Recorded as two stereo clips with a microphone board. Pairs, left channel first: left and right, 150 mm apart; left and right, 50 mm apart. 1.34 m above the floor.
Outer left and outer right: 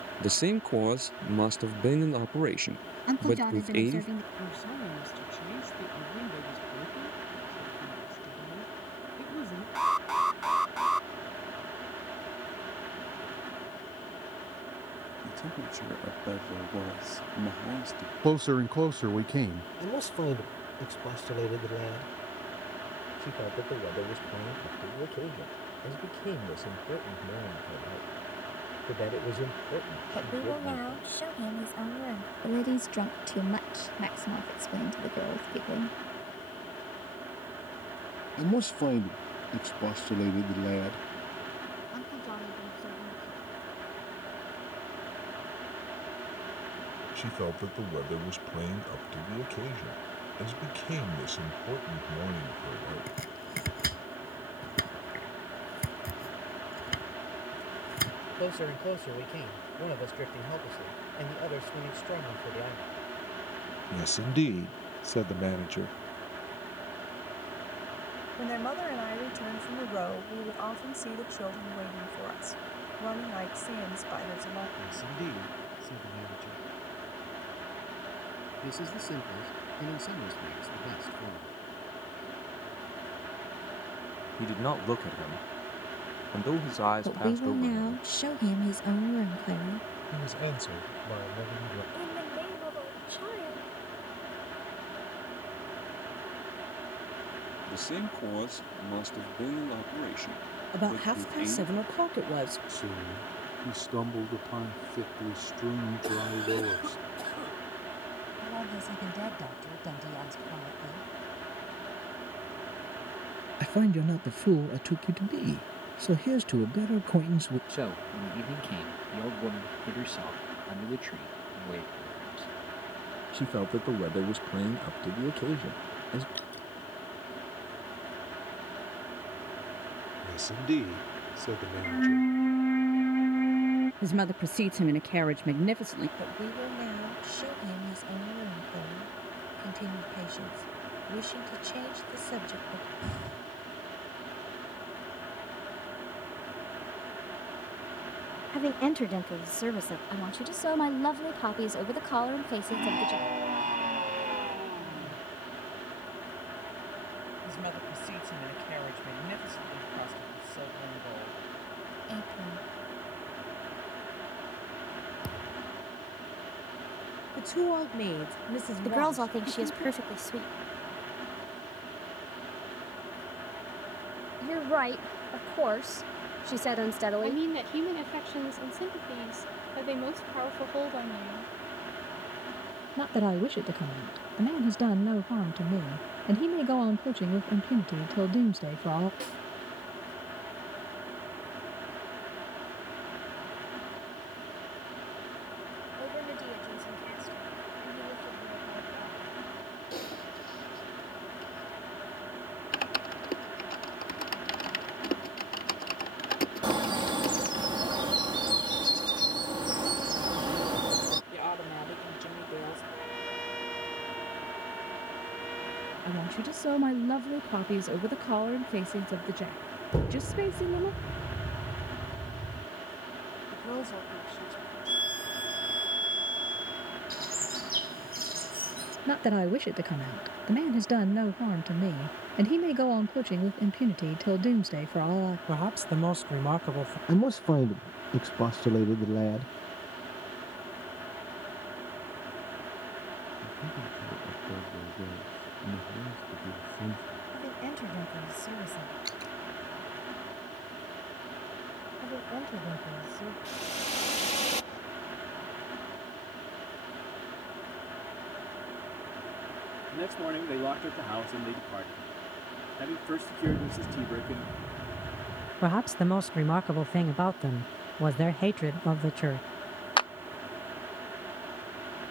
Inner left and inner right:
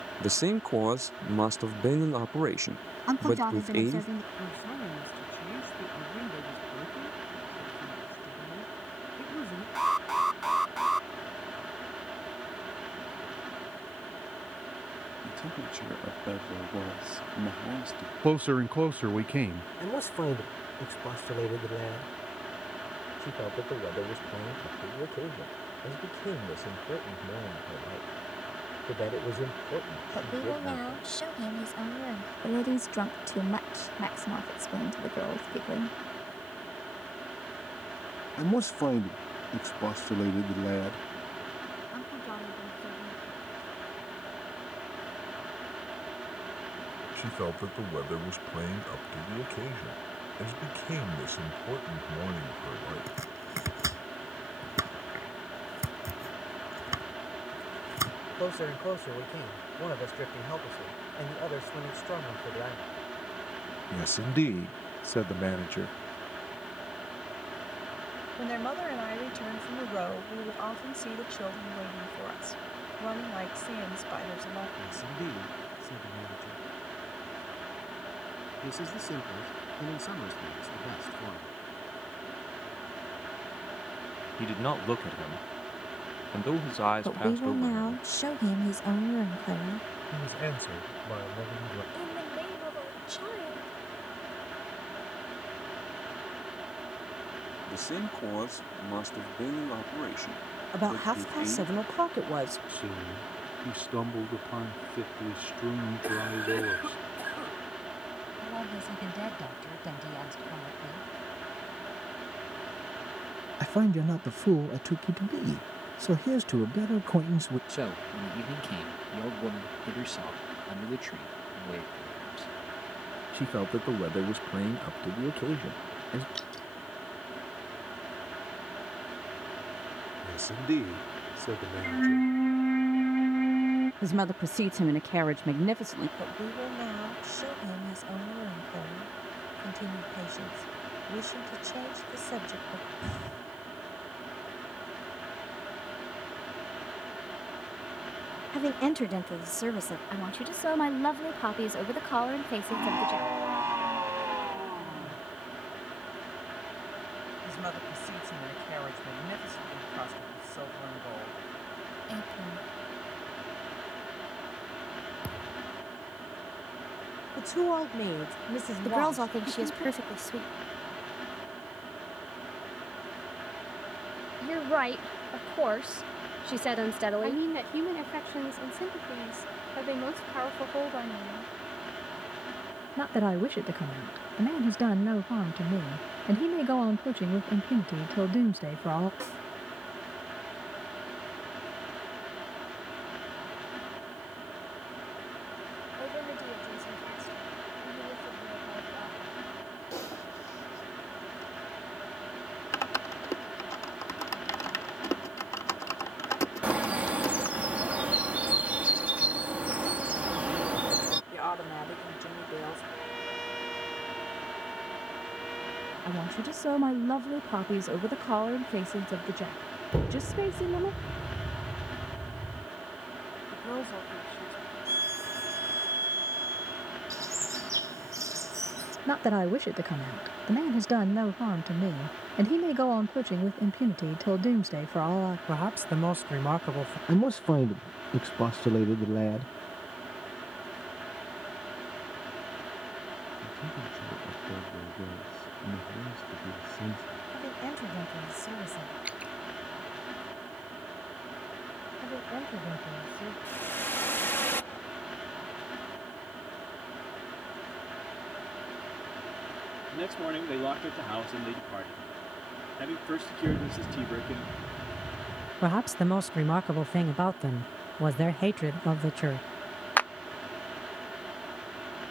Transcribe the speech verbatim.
The same cause must have been in operation, but with aid... The temperature of Bedwar was, in the highest... Closer and closer we came. I must find it, expostulated the lad. She felt that the weather was playing up to the occasion, as became this important morning in her life. So that it was important. But we will now show him his own room. The lady's drunk too much, Maximoff explained to the girls, giggling. I must find it, expostulated the lad. Uncle Jonathan said. She felt that the weather was playing up to the occasion, as became this important morning of her life. Closer and closer we came, one of us drifting helplessly, and the other swimming strongly for the island. Yes, indeed, said the manager. When their mother and I returned from the row, we would often see the children waiting for us, running like sand spiders along. Yes, indeed, said the manager. This is the simplest, and in some respects the best form. He did not look at him, and though his eyes but passed over him... But we will now show him his own room, Clara. He was answered by a loving look. In the name of our child! The same cause must have been in operation. About half past seven o'clock it was. Soon he stumbled upon thickly strewn dry willows. How long has he been dead, Doctor? Bendy asked quietly. I find you're not the fool I took you to be. So here's to a better acquaintance with... So, when the evening came, the old woman hid herself under the tree and waited for the house. She felt that the weather was playing up to the occasion. As... Yes, indeed, said the manager. His mother precedes him in a carriage magnificently. But we will now show him his own room, Clara, continued Patience, wishing to change the subject of... Having entered into the service of, I want you to sew my lovely poppies over the collar and facings of the jacket. His mother precedes him in a carriage magnificently encrusted with silver and gold. Apron. The two old maids, Missus The Watt, girls all think she is perfectly sweet. You're right, of course, she said unsteadily. I mean that human affections and sympathies have a most powerful hold on me. Not that I wish it to come out. The man has done no harm to me, and he may go on poaching with impunity till doomsday for all. I want you to sew my lovely poppies over the collar and facings of the jacket. Just spacing them. The girls all Not that I wish it to come out. The man has done no harm to me, and he may go on poaching with impunity till doomsday for all our... Perhaps the most remarkable... I must find him, expostulated the lad. Having entered into the service of... Having entered into the service... The next morning, they locked up the house and they departed. Having first secured Missus T-Birkin... Perhaps the most remarkable thing about them was their hatred of the church.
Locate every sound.
0.2 s a man speaking: 80° right
3.1 s a woman speaking: 85° right
4.4 s a woman speaking: 40° left (ahead or behind)
9.8 s an alarm: centre (ahead or behind)
15.2 s a man speaking: 25° right (ahead or behind)
18.2 s a man speaking: 30° right (ahead or behind)
19.8 s a man speaking: 55° left (ahead or behind)
23.2 s a man speaking: 80° left
30.1 s a woman speaking: 10° left (ahead or behind)
32.4 s a woman speaking: 65° left (ahead or behind)
38.4 s a man speaking: 70° left (ahead or behind)
41.9 s a woman speaking: 25° left (ahead or behind)
47.1 s a man speaking: 55° right (ahead or behind)
53.1 s chopping: 85° right
58.4 s a man speaking: 70° left (ahead or behind)
63.9 s a man speaking: 45° left (ahead or behind)
68.4 s a woman speaking: 15° left (ahead or behind)
74.8 s a man speaking: 60° left (ahead or behind)
78.6 s a man speaking: 75° left (ahead or behind)
84.4 s a man speaking: 25° left (ahead or behind)
87.0 s a woman speaking: 75° left (ahead or behind)
90.1 s a man speaking: 40° left (ahead or behind)
91.9 s a woman speaking: 10° right (ahead or behind)
97.7 s a man speaking: 75° left (ahead or behind)
100.7 s a woman speaking: 75° right (ahead or behind)
102.7 s a man speaking: 30° right (ahead or behind)
106.0 s a cough: 40° right (ahead or behind)
108.4 s a woman speaking: 20° right (ahead or behind)
113.6 s a man speaking: 85° right
117.7 s a man speaking: 10° right (ahead or behind)
123.3 s a man speaking: 35° right (ahead or behind)
126.3 s dripping: 15° left (ahead or behind)
130.2 s a man speaking: 60° right (ahead or behind)
131.8 s a flute: 15° left (ahead or behind)
134.0 s a woman speaking: 80° right
136.2 s a woman speaking: 85° right
143.0 s an explosion: 70° right (ahead or behind)
148.5 s a woman speaking: 10° left (ahead or behind)
150.1 s a woman speaking: 30° left (ahead or behind)
152.7 s a scream: 60° right (ahead or behind)
157.4 s a woman speaking: 65° right (ahead or behind)
162.1 s a woman speaking: 5° right (ahead or behind)
165.2 s a thud: 30° left (ahead or behind)
167.4 s a woman speaking: 75° left (ahead or behind)
168.8 s a woman speaking: centre (ahead or behind)
174.4 s a woman speaking: 20° right (ahead or behind)
177.2 s a woman speaking: 45° right (ahead or behind)
183.0 s a woman speaking: 40° right (ahead or behind)
189.2 s a snare drum: 65° right (ahead or behind)
196.0 s a woman speaking: 65° right (ahead or behind)
199.9 s typing on a keyboard: 80° left
206.6 s a bird: 30° right (ahead or behind)
211.3 s a woman speaking: 60° left (ahead or behind)
212.9 s a trumpet: 5° left (ahead or behind)
216.1 s a woman speaking: 80° right
219.9 s an explosion: 25° left (ahead or behind)
223.5 s a woman speaking: 35° left (ahead or behind)
224.8 s a violin: 60° right (ahead or behind)
227.1 s a bird: 85° right
229.1 s a woman speaking: 75° right (ahead or behind)
235.5 s a man speaking: 40° right (ahead or behind)
237.1 s a man speaking: 25° left (ahead or behind)
243.4 s a man speaking: 10° left (ahead or behind)
247.3 s a woman speaking: 60° left (ahead or behind)
249.1 s dripping: 25° right (ahead or behind)
252.0 s a woman speaking: 25° right (ahead or behind)
253.4 s a whoosh: 50° left (ahead or behind)
259.9 s a man speaking: 20° right (ahead or behind)
263.4 s an explosion: 5° left (ahead or behind)
265.6 s a man speaking: 5° left (ahead or behind)
270.0 s a clap: 35° left (ahead or behind)